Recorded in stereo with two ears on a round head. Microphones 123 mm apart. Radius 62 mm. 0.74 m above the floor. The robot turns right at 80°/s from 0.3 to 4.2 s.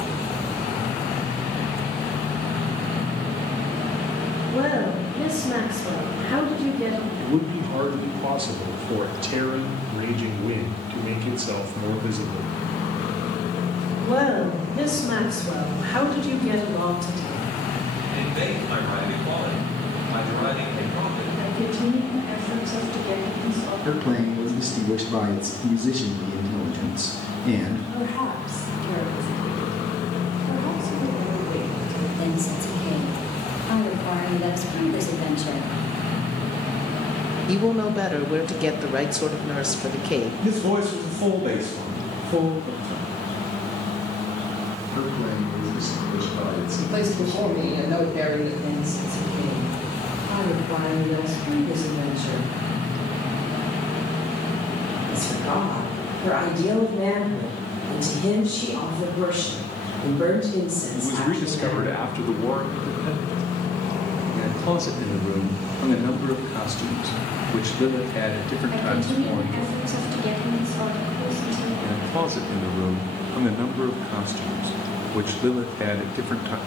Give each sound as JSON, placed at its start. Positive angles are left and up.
{"t": 4.5, "sound": "a woman speaking", "side_deg": -5, "distance_m": 4.5}
{"t": 7.2, "sound": "a man speaking", "side_deg": -40, "distance_m": 0.9}
{"t": 14.0, "sound": "a woman speaking", "side_deg": 5, "distance_m": 2.5}
{"t": 18.1, "sound": "a man speaking", "side_deg": -65, "distance_m": 3.0}
{"t": 21.4, "sound": "a woman speaking", "side_deg": -20, "distance_m": 4.5}
{"t": 23.9, "sound": "a man speaking", "side_deg": -10, "distance_m": 1.3}
{"t": 27.9, "sound": "a woman speaking", "side_deg": 25, "distance_m": 1.7}
{"t": 32.2, "sound": "a woman speaking", "side_deg": 45, "distance_m": 1.4}
{"t": 37.5, "sound": "a woman speaking", "side_deg": -5, "distance_m": 0.6}
{"t": 40.4, "sound": "a man speaking", "side_deg": -50, "distance_m": 0.9}
{"t": 45.0, "sound": "a man speaking", "side_deg": -50, "distance_m": 4.5}
{"t": 46.8, "sound": "a man speaking", "side_deg": -20, "distance_m": 1.7}
{"t": 48.6, "sound": "a woman speaking", "side_deg": -60, "distance_m": 2.5}
{"t": 55.1, "sound": "a woman speaking", "side_deg": 15, "distance_m": 2.5}
{"t": 60.9, "sound": "a man speaking", "side_deg": 15, "distance_m": 0.9}
{"t": 64.3, "sound": "a man speaking", "side_deg": 25, "distance_m": 1.0}
{"t": 68.7, "sound": "a woman speaking", "side_deg": -45, "distance_m": 1.5}
{"t": 71.8, "sound": "a man speaking", "side_deg": -15, "distance_m": 0.6}